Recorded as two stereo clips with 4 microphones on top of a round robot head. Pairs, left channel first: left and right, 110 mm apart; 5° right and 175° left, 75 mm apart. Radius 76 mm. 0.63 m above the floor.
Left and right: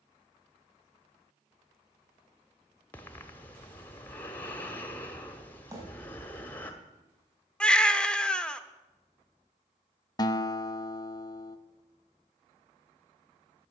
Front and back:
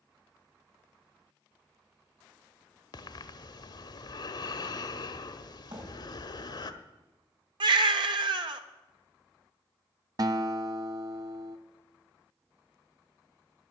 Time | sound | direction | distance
2.9 | breathing | 15° left | 1.1 m
5.7 | a bird | 150° right | 6 m
7.6 | a baby crying | 170° left | 1.1 m
10.2 | a guitar | 140° left | 0.7 m